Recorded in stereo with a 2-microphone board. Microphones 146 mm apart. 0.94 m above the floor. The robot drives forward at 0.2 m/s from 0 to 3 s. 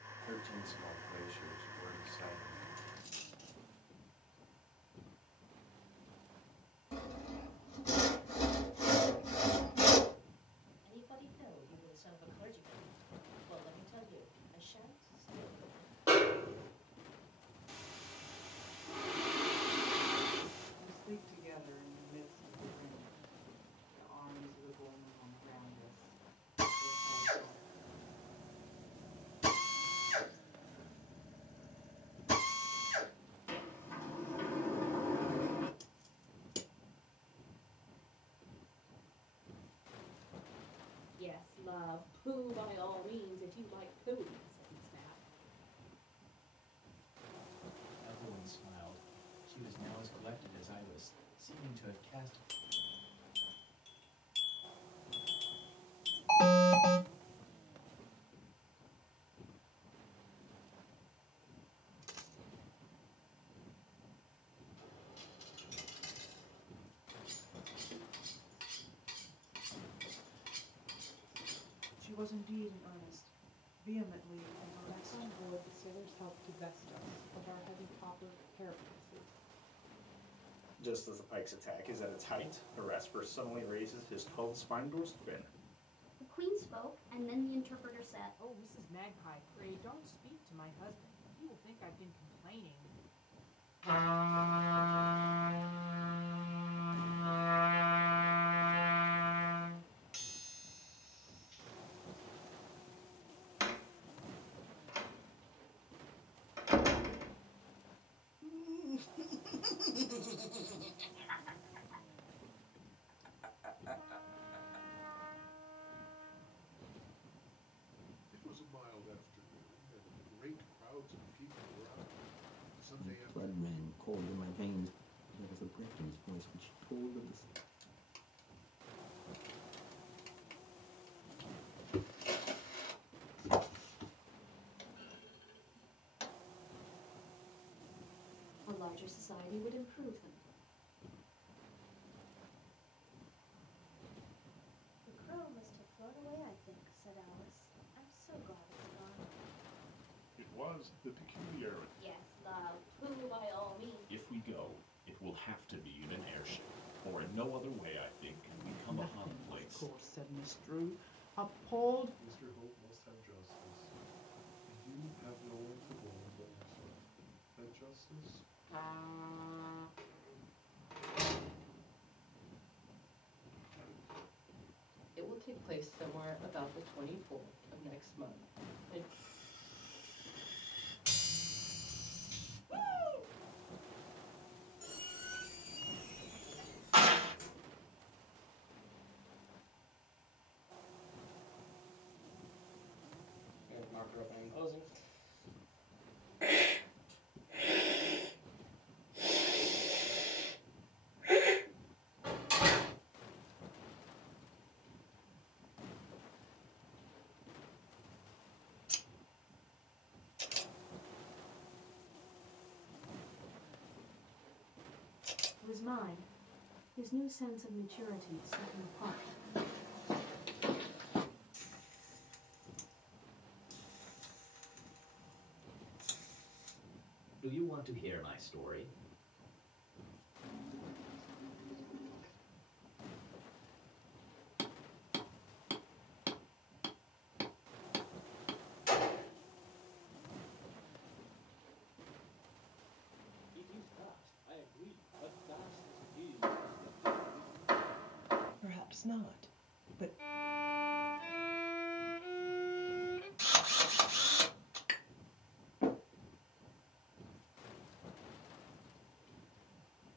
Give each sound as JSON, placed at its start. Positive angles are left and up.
{"t": 0.3, "sound": "a man speaking", "side_deg": 45, "distance_m": 1.4}
{"t": 2.8, "sound": "a dropped coin", "side_deg": 60, "distance_m": 1.1}
{"t": 6.9, "sound": "sawing", "side_deg": 45, "distance_m": 1.0}
{"t": 10.8, "sound": "a woman speaking", "side_deg": 40, "distance_m": 1.9}
{"t": 16.1, "sound": "a snare drum", "side_deg": -20, "distance_m": 1.1}
{"t": 17.7, "sound": "breathing", "side_deg": 0, "distance_m": 0.8}
{"t": 20.8, "sound": "a woman speaking", "side_deg": 55, "distance_m": 1.3}
{"t": 26.6, "sound": "a drill", "side_deg": 50, "distance_m": 1.7}
{"t": 33.5, "sound": "a sliding door", "side_deg": 15, "distance_m": 0.5}
{"t": 35.8, "sound": "scissors", "side_deg": 30, "distance_m": 1.6}
{"t": 41.2, "sound": "a woman speaking", "side_deg": 35, "distance_m": 1.5}
{"t": 48.0, "sound": "a man speaking", "side_deg": 30, "distance_m": 1.9}
{"t": 52.5, "sound": "a bell", "side_deg": 0, "distance_m": 1.4}
{"t": 56.3, "sound": "an alarm", "side_deg": 25, "distance_m": 1.7}
{"t": 62.0, "sound": "a dropped coin", "side_deg": -25, "distance_m": 0.6}
{"t": 64.8, "sound": "a dropped coin", "side_deg": 50, "distance_m": 1.1}
{"t": 67.1, "sound": "cutlery clinking", "side_deg": -70, "distance_m": 0.6}
{"t": 72.0, "sound": "a woman speaking", "side_deg": -20, "distance_m": 1.1}
{"t": 74.9, "sound": "a woman speaking", "side_deg": 30, "distance_m": 0.7}
{"t": 80.8, "sound": "a man speaking", "side_deg": 50, "distance_m": 1.1}
{"t": 86.2, "sound": "a woman speaking", "side_deg": 15, "distance_m": 1.0}
{"t": 88.4, "sound": "a woman speaking", "side_deg": 30, "distance_m": 0.6}
{"t": 93.8, "sound": "a trumpet", "side_deg": 45, "distance_m": 1.8}
{"t": 100.1, "sound": "a chime", "side_deg": 0, "distance_m": 0.8}
{"t": 103.6, "sound": "a door slam", "side_deg": -20, "distance_m": 0.6}
{"t": 108.4, "sound": "laughter", "side_deg": 10, "distance_m": 1.1}
{"t": 114.0, "sound": "a trumpet", "side_deg": -50, "distance_m": 0.7}
{"t": 118.3, "sound": "a man speaking", "side_deg": -15, "distance_m": 1.0}
{"t": 123.0, "sound": "a man speaking", "side_deg": 40, "distance_m": 0.8}
{"t": 127.5, "sound": "a crack", "side_deg": 80, "distance_m": 1.1}
{"t": 131.9, "sound": "a thud", "side_deg": 50, "distance_m": 0.9}
{"t": 134.8, "sound": "a clunk", "side_deg": 40, "distance_m": 0.9}
{"t": 138.7, "sound": "a woman speaking", "side_deg": 50, "distance_m": 1.5}
{"t": 145.1, "sound": "a woman speaking", "side_deg": 50, "distance_m": 1.1}
{"t": 150.4, "sound": "a man speaking", "side_deg": 35, "distance_m": 0.8}
{"t": 152.0, "sound": "a woman speaking", "side_deg": 40, "distance_m": 1.7}
{"t": 154.1, "sound": "a man speaking", "side_deg": 60, "distance_m": 1.2}
{"t": 158.9, "sound": "a woman speaking", "side_deg": 15, "distance_m": 0.5}
{"t": 162.2, "sound": "a man speaking", "side_deg": -15, "distance_m": 1.8}
{"t": 168.7, "sound": "a trumpet", "side_deg": 35, "distance_m": 0.5}
{"t": 170.0, "sound": "a rattle", "side_deg": 5, "distance_m": 1.0}
{"t": 175.2, "sound": "a woman speaking", "side_deg": -5, "distance_m": 1.4}
{"t": 179.1, "sound": "cutlery clinking", "side_deg": 80, "distance_m": 1.0}
{"t": 181.1, "sound": "a chime", "side_deg": -15, "distance_m": 1.7}
{"t": 182.7, "sound": "a shout", "side_deg": 40, "distance_m": 1.3}
{"t": 184.8, "sound": "a squeak", "side_deg": 70, "distance_m": 0.9}
{"t": 186.9, "sound": "a clap", "side_deg": -40, "distance_m": 0.6}
{"t": 193.7, "sound": "writing", "side_deg": 50, "distance_m": 1.2}
{"t": 196.4, "sound": "a hiss", "side_deg": -20, "distance_m": 0.9}
{"t": 202.2, "sound": "a door slam", "side_deg": -5, "distance_m": 1.5}
{"t": 208.9, "sound": "scissors", "side_deg": -40, "distance_m": 0.6}
{"t": 210.4, "sound": "a camera shutter", "side_deg": -45, "distance_m": 0.8}
{"t": 215.6, "sound": "a woman speaking", "side_deg": 10, "distance_m": 1.1}
{"t": 218.5, "sound": "footsteps", "side_deg": 5, "distance_m": 1.8}
{"t": 221.5, "sound": "frying", "side_deg": 60, "distance_m": 1.3}
{"t": 227.4, "sound": "a man speaking", "side_deg": 35, "distance_m": 1.6}
{"t": 230.4, "sound": "a splash", "side_deg": 25, "distance_m": 0.7}
{"t": 234.6, "sound": "hammering", "side_deg": -15, "distance_m": 0.5}
{"t": 238.9, "sound": "a gunshot", "side_deg": 75, "distance_m": 1.0}
{"t": 243.5, "sound": "a man speaking", "side_deg": 50, "distance_m": 1.6}
{"t": 246.4, "sound": "hammering", "side_deg": -30, "distance_m": 0.5}
{"t": 248.6, "sound": "a woman speaking", "side_deg": -70, "distance_m": 0.7}
{"t": 250.2, "sound": "a violin", "side_deg": 15, "distance_m": 0.6}
{"t": 253.4, "sound": "a drill", "side_deg": -20, "distance_m": 1.1}
{"t": 254.9, "sound": "tapping", "side_deg": 65, "distance_m": 0.8}